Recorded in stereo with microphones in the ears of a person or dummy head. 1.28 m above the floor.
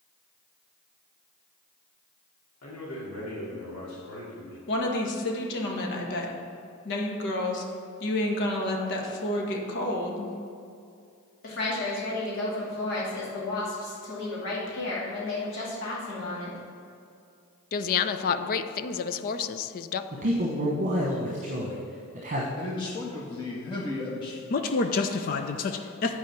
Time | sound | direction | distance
2.6 | a man speaking | 85° left | 3 m
4.7 | a woman speaking | 60° left (ahead or behind) | 1.8 m
11.4 | a woman speaking | 60° left (ahead or behind) | 3 m
17.7 | a woman speaking | 45° left (ahead or behind) | 0.6 m
20.1 | a man speaking | 35° right (ahead or behind) | 1.1 m
22.6 | a man speaking | 20° left (ahead or behind) | 1.6 m
24.5 | a man speaking | 45° left (ahead or behind) | 0.5 m